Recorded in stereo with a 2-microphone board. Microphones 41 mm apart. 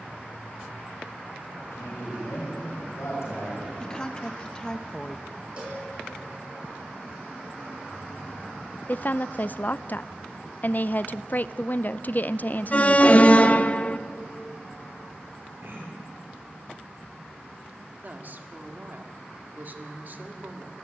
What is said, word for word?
He contracted typhoid. They found the place locked up, and they had to break the window to get into Antonia's bedroom. Thus, for a while, this new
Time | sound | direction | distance
1.6 | a man speaking | 85° left | 7.5 m
3.8 | a woman speaking | 20° left (ahead or behind) | 1.1 m
5.6 | a cowbell | 25° right (ahead or behind) | 9.5 m
8.9 | a woman speaking | 45° left (ahead or behind) | 0.5 m
12.7 | an alarm | 35° left (ahead or behind) | 0.7 m
15.6 | throat clearing | 60° right (ahead or behind) | 6 m
18.0 | a woman speaking | 45° right (ahead or behind) | 1.9 m